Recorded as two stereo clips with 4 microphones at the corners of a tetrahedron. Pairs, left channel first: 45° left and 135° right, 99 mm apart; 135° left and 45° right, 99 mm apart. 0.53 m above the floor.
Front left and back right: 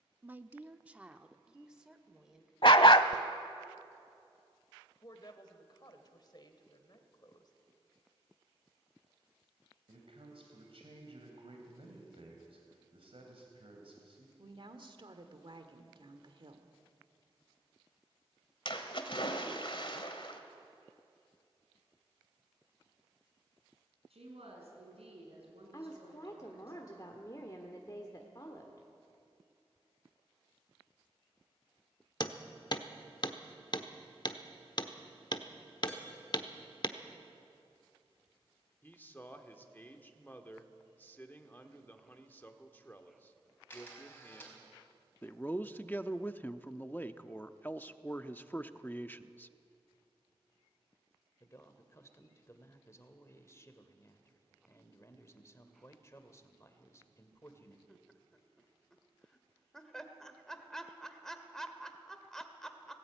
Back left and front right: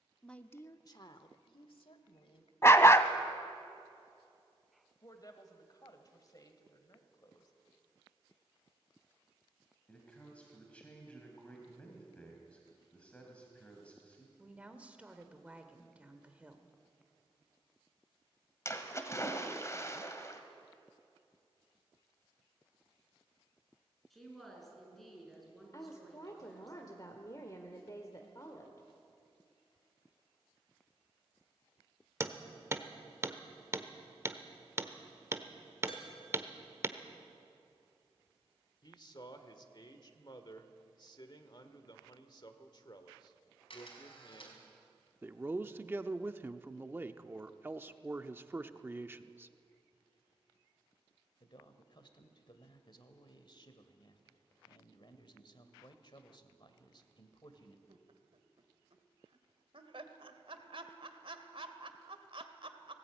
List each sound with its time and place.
0.2 s a woman speaking: 150° right, 0.7 m; by 2.5 s 140° left, 2 m
2.6 s a dog barking: 75° left, 0.8 m
5.0 s a woman speaking: 85° left, 2 m
9.9 s a man speaking: 150° right, 3 m
14.4 s a woman speaking: 120° right, 1.6 m
18.6 s a splash: 75° left, 1.7 m
24.1 s a woman speaking: 135° right, 6 m
25.7 s a woman speaking: 90° left, 1.5 m
32.2 s hammering: 10° left, 1.1 m
35.9 s dishes clattering: 125° left, 5 m
38.8 s a man speaking: 110° left, 1.5 m
43.7 s a camera shutter: 115° left, 4.5 m
45.2 s a man speaking: 5° right, 0.7 m
51.4 s a man speaking: 105° left, 1.9 m
57.9 s laughter: 40° right, 1.9 m